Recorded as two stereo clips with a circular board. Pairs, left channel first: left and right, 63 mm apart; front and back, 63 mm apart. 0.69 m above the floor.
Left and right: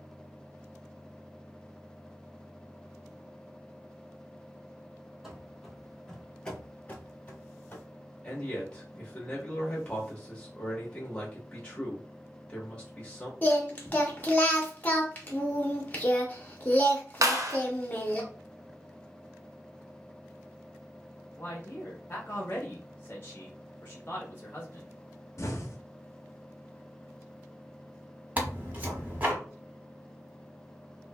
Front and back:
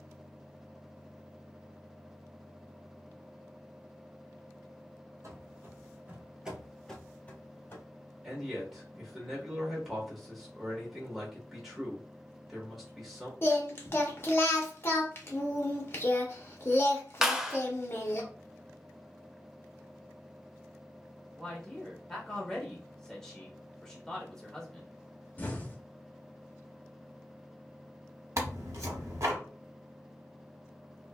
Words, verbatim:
And yet, if the nebular hypothesis or anything like it be true, there must be something. Why, dear, back already, said she, for she thought it was her husband.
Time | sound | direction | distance
5.2 | running footsteps | 170° right | 1.0 m
8.2 | a man speaking | 100° left | 0.9 m
13.4 | singing | 35° left | 0.6 m
17.2 | a clap | 100° right | 0.5 m
21.4 | a man speaking | 75° left | 0.7 m
25.4 | an explosion | 60° left | 0.5 m
28.4 | tearing paper | 150° right | 1.0 m